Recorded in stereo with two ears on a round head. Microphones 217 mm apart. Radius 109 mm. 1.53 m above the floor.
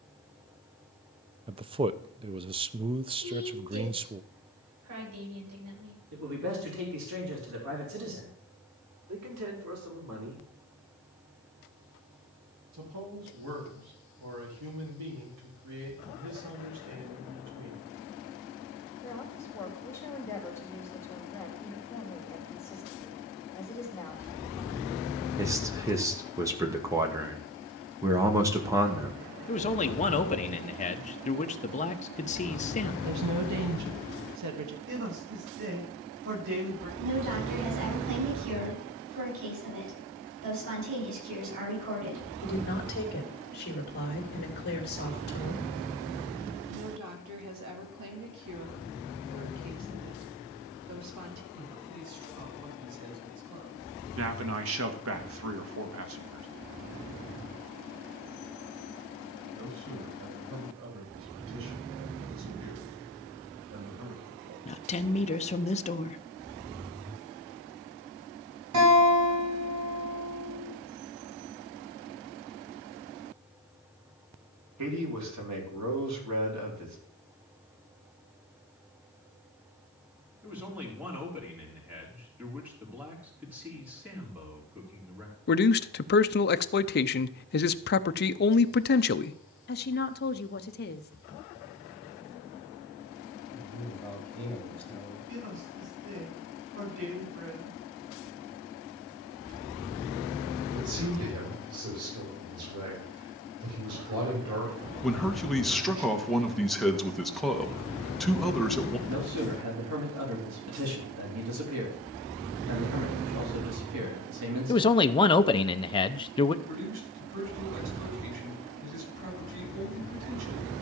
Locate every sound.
1.5 s a man speaking: 20° right (ahead or behind), 0.6 m
3.2 s a woman speaking: 65° right (ahead or behind), 8 m
6.1 s a man speaking: 85° right, 3.5 m
9.1 s a man speaking: 75° right (ahead or behind), 4.5 m
12.7 s a man speaking: 80° right, 3.5 m
19.0 s a woman speaking: 10° left (ahead or behind), 3 m
25.4 s a man speaking: 15° right (ahead or behind), 1.3 m
29.5 s a man speaking: 30° left (ahead or behind), 1.1 m
33.0 s a woman speaking: 80° right, 1.3 m
34.9 s a man speaking: 45° right (ahead or behind), 9 m
37.0 s a woman speaking: 55° right (ahead or behind), 7.5 m
42.4 s a woman speaking: 45° left (ahead or behind), 2.5 m
46.7 s a woman speaking: 80° right, 3 m
51.5 s a man speaking: 70° right (ahead or behind), 9 m
54.1 s a man speaking: 65° right (ahead or behind), 1.8 m
59.5 s a man speaking: 55° right (ahead or behind), 3.5 m
64.7 s a woman speaking: 30° left (ahead or behind), 0.7 m
68.7 s a guitar: 70° right (ahead or behind), 7 m
74.8 s a man speaking: 85° right, 4 m
80.4 s a man speaking: 5° right (ahead or behind), 3.5 m
85.5 s a man speaking: 45° left (ahead or behind), 0.6 m
89.7 s a woman speaking: 45° left (ahead or behind), 0.8 m
93.5 s a man speaking: 5° left (ahead or behind), 3.5 m
95.3 s a man speaking: 50° right (ahead or behind), 5.5 m
100.7 s a man speaking: 70° right (ahead or behind), 6.5 m
105.0 s a man speaking: centre (ahead or behind), 1.4 m
109.1 s a man speaking: 85° right, 3 m
114.7 s a man speaking: 20° left (ahead or behind), 0.6 m
116.7 s a man speaking: 55° right (ahead or behind), 6.5 m